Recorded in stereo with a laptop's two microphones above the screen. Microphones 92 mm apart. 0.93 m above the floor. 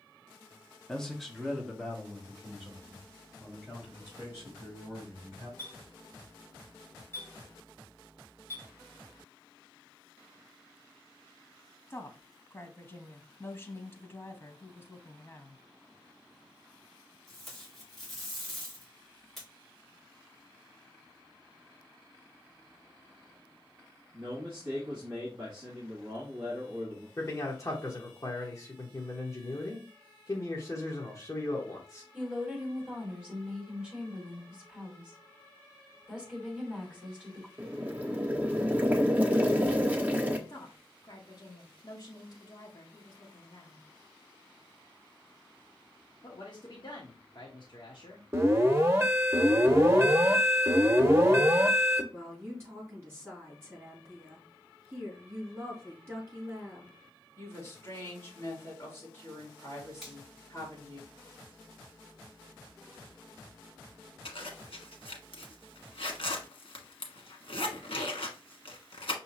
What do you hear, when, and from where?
0.9 s a man speaking: 10° left (ahead or behind), 0.5 m; by 5.5 s 15° right (ahead or behind), 4 m
5.6 s a clink: 20° left (ahead or behind), 1.9 m
11.9 s a woman speaking: 25° left (ahead or behind), 0.8 m
17.3 s tape being pulled: centre (ahead or behind), 1.7 m
24.1 s a man speaking: 40° right (ahead or behind), 1.3 m
27.2 s a man speaking: 35° left (ahead or behind), 0.9 m
32.1 s a woman speaking: 10° right (ahead or behind), 2 m
37.6 s boiling: 15° right (ahead or behind), 0.6 m
40.5 s a woman speaking: 50° left (ahead or behind), 0.9 m
46.2 s a man speaking: 55° left (ahead or behind), 0.9 m
48.3 s an alarm: 25° right (ahead or behind), 0.7 m
52.1 s a woman speaking: 25° right (ahead or behind), 2 m
57.4 s a woman speaking: 25° left (ahead or behind), 2.5 m
60.0 s a finger snap: 5° right (ahead or behind), 1.9 m
64.2 s a zipper: 75° left (ahead or behind), 1.3 m